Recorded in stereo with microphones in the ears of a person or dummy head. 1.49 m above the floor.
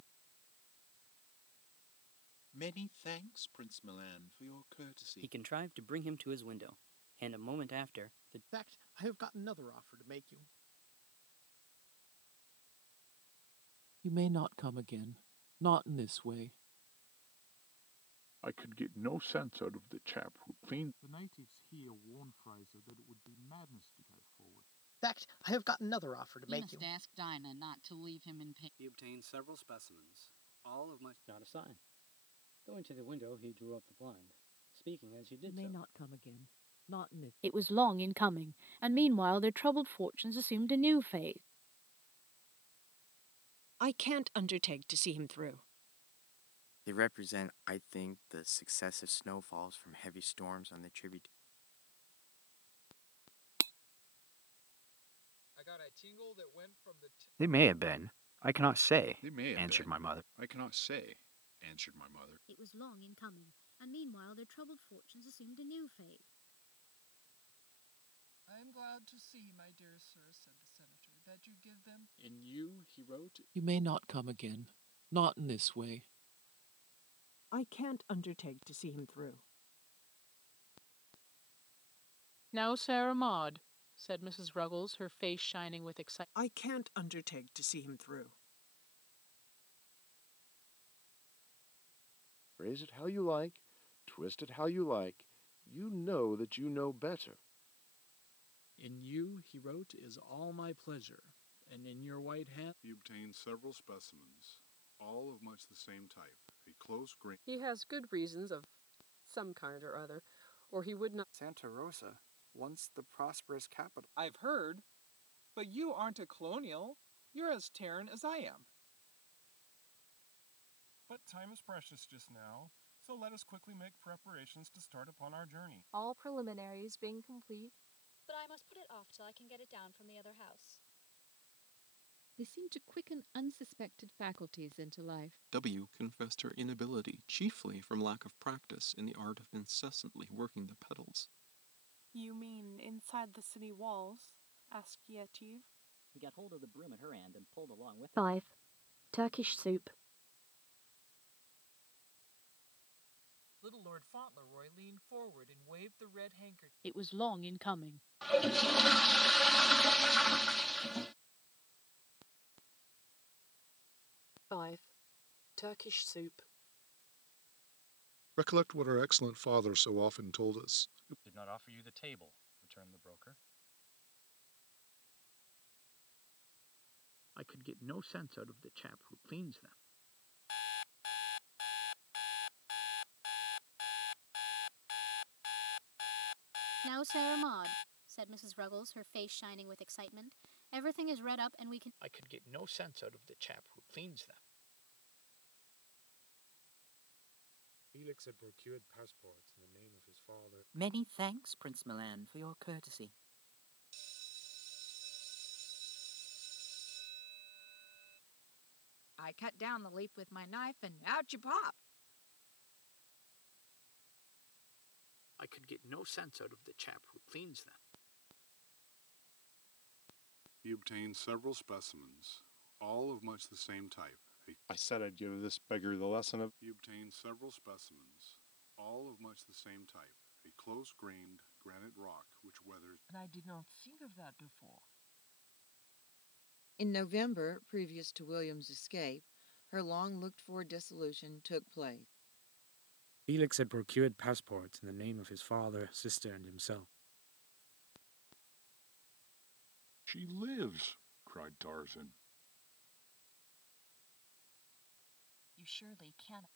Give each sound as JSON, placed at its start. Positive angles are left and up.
{"t": 2.5, "sound": "a man speaking", "side_deg": 40}
{"t": 5.2, "sound": "a man speaking", "side_deg": -45}
{"t": 8.5, "sound": "a man speaking", "side_deg": -70}
{"t": 14.0, "sound": "a woman speaking", "side_deg": -55}
{"t": 18.4, "sound": "a man speaking", "side_deg": -15}
{"t": 21.0, "sound": "a man speaking", "side_deg": 35}
{"t": 25.0, "sound": "a man speaking", "side_deg": 15}
{"t": 26.5, "sound": "a woman speaking", "side_deg": -30}
{"t": 28.8, "sound": "a man speaking", "side_deg": -80}
{"t": 31.3, "sound": "a man speaking", "side_deg": -40}
{"t": 35.5, "sound": "a woman speaking", "side_deg": 55}
{"t": 37.4, "sound": "a woman speaking", "side_deg": -15}
{"t": 43.8, "sound": "a woman speaking", "side_deg": -40}
{"t": 46.9, "sound": "a man speaking", "side_deg": 55}
{"t": 53.6, "sound": "breaking glass", "side_deg": -20}
{"t": 55.6, "sound": "a woman speaking", "side_deg": 70}
{"t": 57.4, "sound": "a man speaking", "side_deg": -15}
{"t": 59.2, "sound": "a man speaking", "side_deg": -60}
{"t": 62.5, "sound": "a woman speaking", "side_deg": 85}
{"t": 68.5, "sound": "a woman speaking", "side_deg": -75}
{"t": 72.2, "sound": "a man speaking", "side_deg": 25}
{"t": 73.5, "sound": "a woman speaking", "side_deg": -40}
{"t": 77.5, "sound": "a woman speaking", "side_deg": 45}
{"t": 82.5, "sound": "a woman speaking", "side_deg": 5}
{"t": 86.3, "sound": "a woman speaking", "side_deg": 60}
{"t": 92.6, "sound": "a man speaking", "side_deg": 10}
{"t": 98.8, "sound": "a man speaking", "side_deg": 65}
{"t": 102.8, "sound": "a man speaking", "side_deg": 75}
{"t": 107.5, "sound": "a woman speaking", "side_deg": -20}
{"t": 111.3, "sound": "a man speaking", "side_deg": -50}
{"t": 114.2, "sound": "a woman speaking", "side_deg": -35}
{"t": 121.1, "sound": "a man speaking", "side_deg": -50}
{"t": 125.9, "sound": "a woman speaking", "side_deg": -15}
{"t": 128.3, "sound": "a woman speaking", "side_deg": 35}
{"t": 132.4, "sound": "a woman speaking", "side_deg": -50}
{"t": 135.5, "sound": "a man speaking", "side_deg": -65}
{"t": 142.1, "sound": "a woman speaking", "side_deg": -35}
{"t": 146.1, "sound": "a man speaking", "side_deg": -45}
{"t": 148.2, "sound": "a woman speaking", "side_deg": -10}
{"t": 153.6, "sound": "a woman speaking", "side_deg": -75}
{"t": 156.8, "sound": "a woman speaking", "side_deg": 5}
{"t": 158.2, "sound": "a toilet flushing", "side_deg": 0}
{"t": 164.5, "sound": "a woman speaking", "side_deg": 15}
{"t": 168.4, "sound": "a man speaking", "side_deg": -60}
{"t": 171.2, "sound": "a man speaking", "side_deg": 5}
{"t": 177.4, "sound": "a man speaking", "side_deg": 0}
{"t": 180.5, "sound": "an alarm clock", "side_deg": 75}
{"t": 186.8, "sound": "a woman speaking", "side_deg": -80}
{"t": 192.0, "sound": "a man speaking", "side_deg": -45}
{"t": 197.9, "sound": "a man speaking", "side_deg": -65}
{"t": 200.7, "sound": "a man speaking", "side_deg": -25}
{"t": 203.9, "sound": "a bell", "side_deg": -65}
{"t": 209.2, "sound": "a woman speaking", "side_deg": 65}
{"t": 215.4, "sound": "a man speaking", "side_deg": 80}
{"t": 220.6, "sound": "a man speaking", "side_deg": -80}
{"t": 224.7, "sound": "a man speaking", "side_deg": 30}
{"t": 226.6, "sound": "a man speaking", "side_deg": -80}
{"t": 233.1, "sound": "a woman speaking", "side_deg": 10}
{"t": 236.8, "sound": "a woman speaking", "side_deg": 45}
{"t": 243.3, "sound": "a man speaking", "side_deg": -60}
{"t": 250.1, "sound": "a man speaking", "side_deg": -15}
{"t": 255.6, "sound": "a woman speaking", "side_deg": 5}